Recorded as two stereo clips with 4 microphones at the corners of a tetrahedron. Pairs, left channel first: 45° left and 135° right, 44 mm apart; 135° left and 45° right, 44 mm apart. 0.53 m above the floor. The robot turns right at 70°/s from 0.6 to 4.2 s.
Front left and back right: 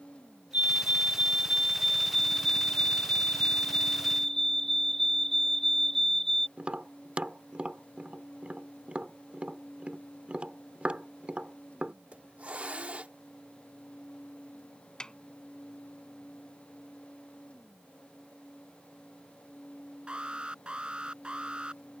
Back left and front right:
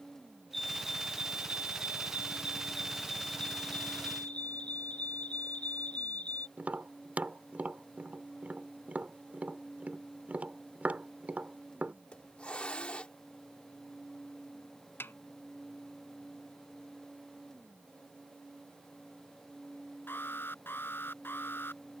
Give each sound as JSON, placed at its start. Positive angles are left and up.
{"t": 0.5, "sound": "a fire alarm", "azimuth_deg": -140}
{"t": 6.6, "sound": "tapping", "azimuth_deg": -80}
{"t": 12.1, "sound": "a hiss", "azimuth_deg": -175}
{"t": 15.0, "sound": "a snare drum", "azimuth_deg": 115}
{"t": 20.1, "sound": "an alarm", "azimuth_deg": 160}